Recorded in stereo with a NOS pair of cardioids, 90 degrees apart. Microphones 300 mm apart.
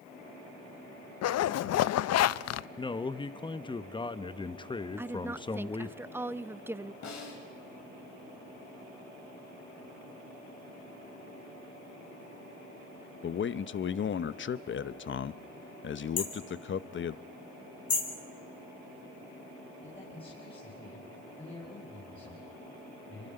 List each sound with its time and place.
1.2 s a zipper: 55° left, 0.6 m
2.8 s a man speaking: 15° left, 1.1 m
5.0 s a woman speaking: 10° right, 0.6 m
7.0 s a snare drum: 65° left, 6 m
13.2 s a man speaking: 40° left, 0.9 m
16.2 s hammering: 50° left, 5 m
19.8 s a man speaking: 20° left, 5.5 m